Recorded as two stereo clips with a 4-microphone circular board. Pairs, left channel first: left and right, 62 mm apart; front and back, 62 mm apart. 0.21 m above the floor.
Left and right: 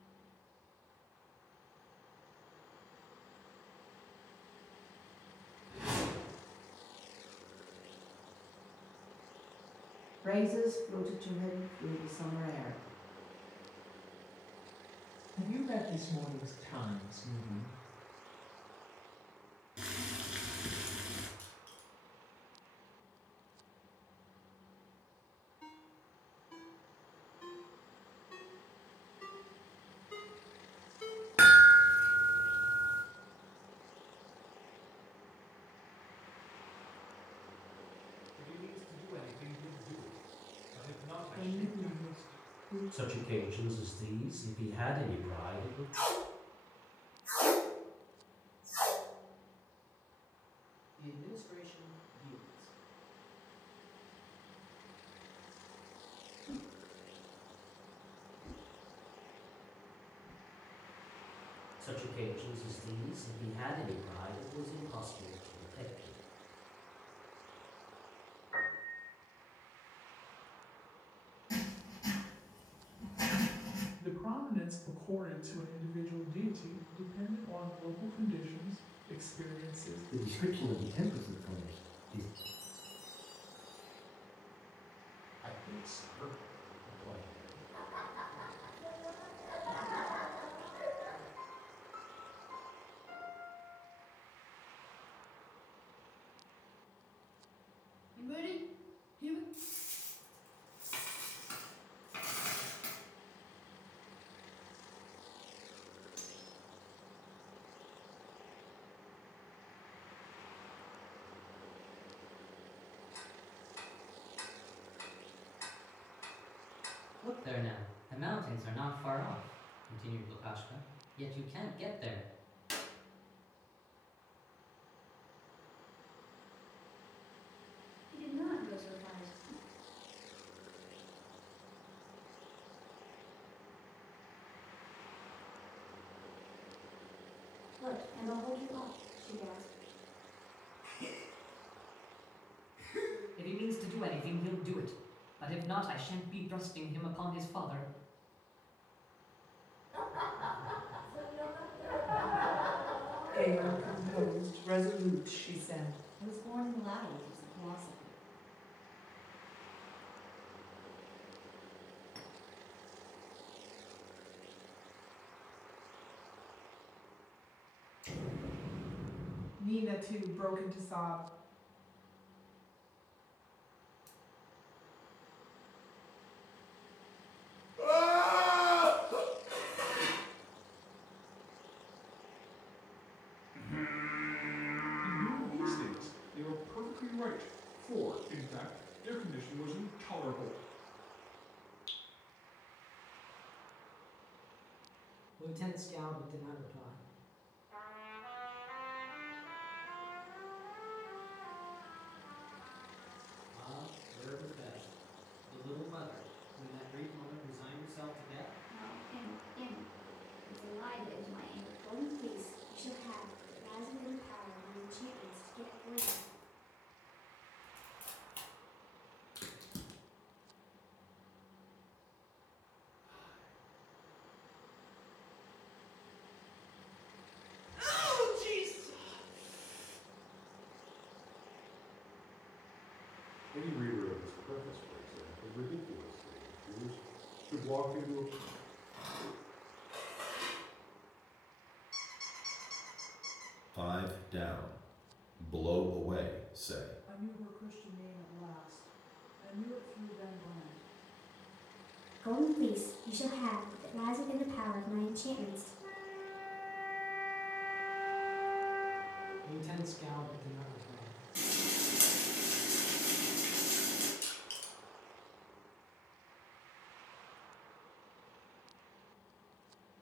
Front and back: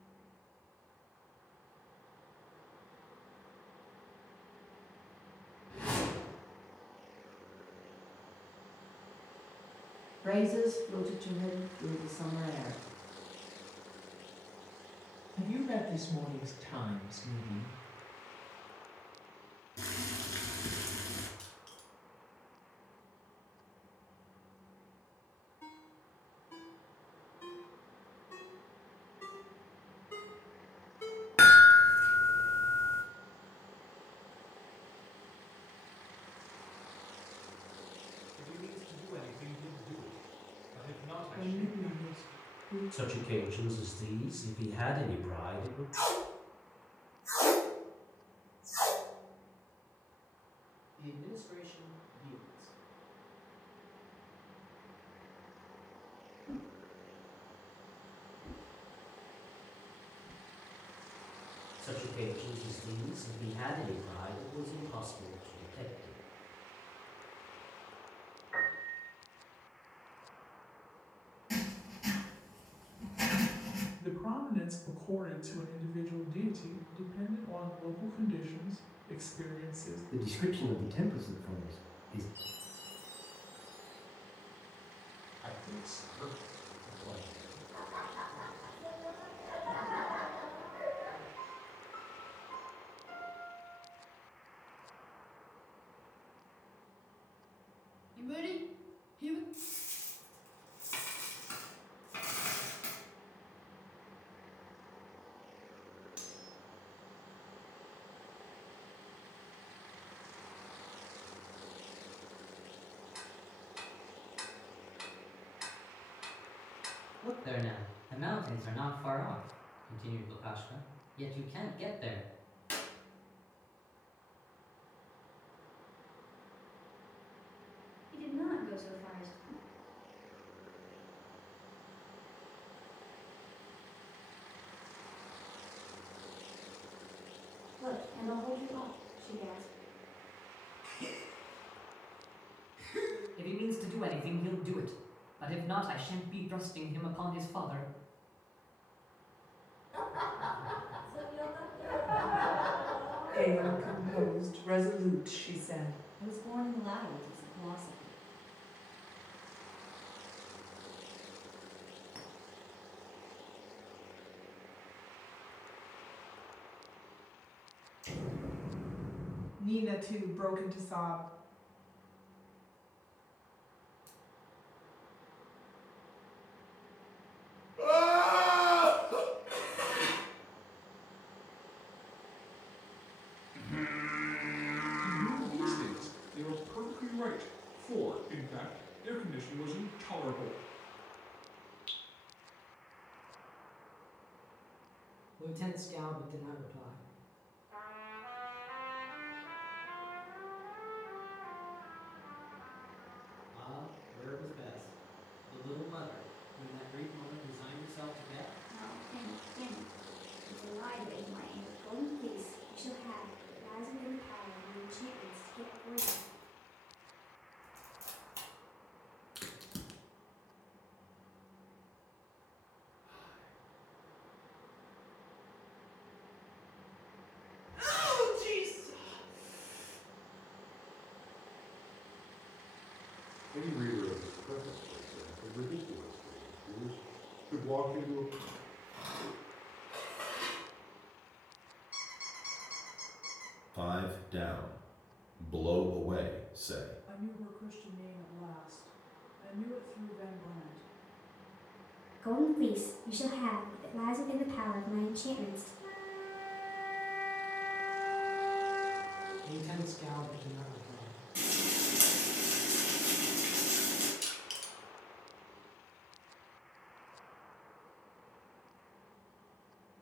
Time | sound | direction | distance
5.7 | a whoosh | 30° right | 1.0 m
10.2 | a woman speaking | 65° left | 1.4 m
15.4 | a woman speaking | 80° left | 1.1 m
19.8 | boiling | 15° right | 0.6 m
21.4 | crushing | 60° left | 0.9 m
25.6 | a ringtone | 25° left | 0.5 m
31.4 | a chime | 40° right | 0.6 m
38.4 | a man speaking | 100° right | 1.0 m
41.4 | a woman speaking | 175° right | 1.7 m
42.9 | a man speaking | 60° right | 1.0 m
45.9 | tape being pulled | 30° left | 0.6 m
51.0 | a man speaking | 145° left | 1.9 m
56.5 | a whoosh | 110° left | 1.8 m
61.8 | a man speaking | 25° left | 1.3 m
68.5 | a piano | 80° left | 1.3 m
71.5 | writing | 90° left | 0.9 m
74.0 | a woman speaking | 60° right | 1.0 m
80.1 | a man speaking | 95° left | 1.0 m
82.3 | a chime | 175° left | 1.8 m
85.4 | a man speaking | 125° left | 1.2 m
87.7 | laughter | 135° left | 1.7 m
91.4 | a piano | 40° right | 1.0 m
98.2 | a child speaking | 95° left | 0.9 m
99.5 | a dropped coin | 35° left | 1.0 m
106.2 | cutlery clinking | 140° left | 0.6 m
113.2 | ticking | 100° left | 0.6 m
117.2 | a man speaking | 10° right | 1.3 m
122.7 | a clap | 5° left | 0.9 m
128.1 | a woman speaking | 40° right | 1.1 m
129.5 | a whoosh | 155° left | 1.9 m
137.8 | a woman speaking | 165° right | 1.8 m
140.8 | a gasp | 75° left | 1.6 m
143.4 | a man speaking | 150° left | 1.1 m
149.9 | laughter | 70° right | 1.1 m
153.3 | a woman speaking | 120° left | 1.4 m
156.2 | a woman speaking | 155° right | 1.2 m
162.2 | a clink | 145° left | 0.7 m
168.0 | an explosion | 150° right | 0.8 m
169.6 | a woman speaking | 55° left | 1.5 m
174.1 | scissors | 175° right | 1.1 m
177.8 | crying | 65° left | 0.8 m
179.5 | dishes clattering | 50° left | 1.7 m
183.6 | singing | 60° left | 0.6 m
185.0 | a man speaking | 105° left | 1.0 m
191.9 | dripping | 65° left | 0.8 m
195.4 | a man speaking | 155° right | 1.5 m
197.7 | a trumpet | 170° right | 1.7 m
203.5 | a man speaking | 20° right | 1.4 m
208.7 | a woman speaking | 160° left | 1.8 m
211.8 | a woman speaking | 45° left | 1.8 m
216.0 | a camera shutter | 150° left | 0.9 m
219.3 | a crack | 95° left | 0.6 m
223.0 | whispering | 50° left | 1.6 m
227.7 | a shout | 160° right | 1.8 m
233.5 | a man speaking | 135° left | 1.7 m
238.3 | chewing | 160° right | 1.7 m
239.9 | dishes clattering | 15° right | 1.0 m
241.9 | a squeak | 155° left | 0.8 m
243.7 | a man speaking | 175° right | 1.0 m
247.1 | a woman speaking | 40° left | 1.4 m
252.2 | a woman speaking | 55° left | 1.3 m
255.8 | a flute | 25° left | 1.8 m
259.4 | a man speaking | 15° right | 1.1 m
261.4 | frying | 140° right | 1.5 m
264.2 | crushing | 95° left | 1.0 m